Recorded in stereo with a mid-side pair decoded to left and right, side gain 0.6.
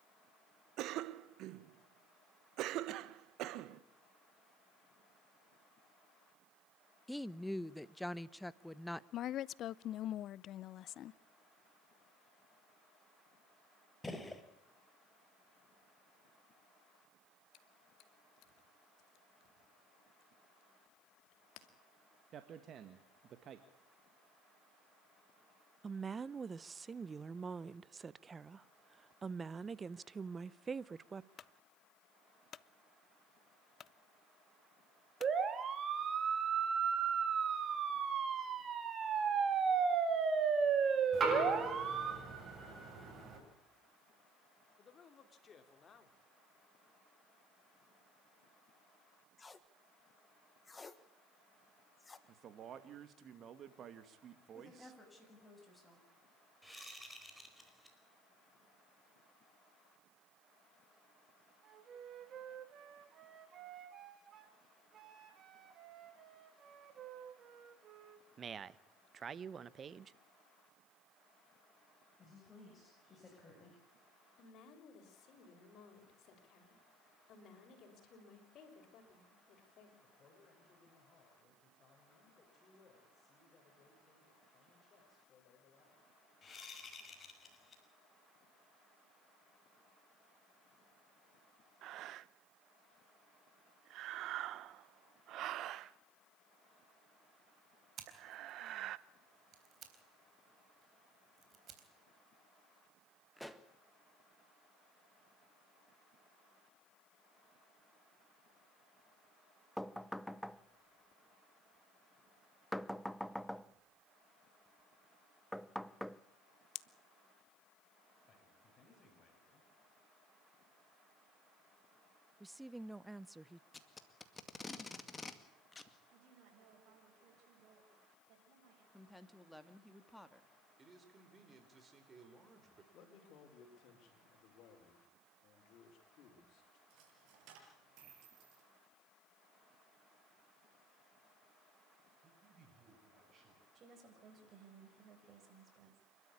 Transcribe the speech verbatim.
He knew that Johnny Chuck would not. Margaret spoke no more during the lesson. Chapter ten, The Kite. A man with a singular mind, said Kara. A man against whom my favorite weapon... The room looks cheerful now. Has the law ears to be melted by your sweet voice? With an effort, she composed herself. May I try you on a page? Mrs. Please, she said curtly. A man with a singular mind, said Karen. A man against whom my favorite weapon would fail. Receiving no answer, he... I do not know if I were here too low, but when I have... From ten to eleven, he would potter. It is convenient to sink a large... Let me call the attention of the writer and George Cruz. She nestled closer to him and hid her face on his breast.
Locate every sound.
0.8 s a cough: 65° right, 1.3 m
7.1 s a woman speaking: 5° left, 0.8 m
9.1 s a woman speaking: 55° left, 0.5 m
14.0 s a gunshot: 10° left, 3 m
17.5 s chewing: 70° left, 2 m
22.3 s a man speaking: 50° right, 1.8 m
25.8 s a woman speaking: 25° right, 0.7 m
31.4 s a clunk: 40° left, 0.5 m
35.2 s a siren: 40° right, 3 m
41.1 s knocking: 30° right, 8 m
44.8 s a man speaking: 35° left, 3 m
49.4 s tape being pulled: 20° left, 1.6 m
52.3 s a man speaking: 50° right, 2.5 m
54.5 s a woman speaking: 5° left, 8.5 m
56.6 s a whoosh: straight ahead, 5 m
61.6 s a flute: 45° right, 3 m
68.4 s a man speaking: 35° right, 1.1 m
72.2 s a woman speaking: 25° left, 8 m
74.4 s a woman speaking: 55° left, 6.5 m
80.0 s a man speaking: 35° left, 7.5 m
86.4 s a whoosh: 30° left, 5.5 m
91.8 s breathing: 60° right, 0.8 m
98.0 s scissors: 50° right, 3.5 m
103.4 s a pop: straight ahead, 1.5 m
109.8 s knocking: straight ahead, 0.7 m
116.8 s a pop: 65° left, 0.7 m
118.3 s a man speaking: 35° left, 7.5 m
122.4 s a woman speaking: 10° right, 0.6 m
123.7 s tape being pulled: 20° left, 2 m
126.1 s a woman speaking: 65° right, 7.5 m
128.9 s a woman speaking: straight ahead, 2.5 m
130.8 s a man speaking: 30° right, 5 m
132.9 s a man speaking: 65° left, 5 m
136.9 s a dropped coin: 70° right, 6.5 m
142.2 s a man speaking: 35° right, 8.5 m
143.8 s a woman speaking: 45° right, 7.5 m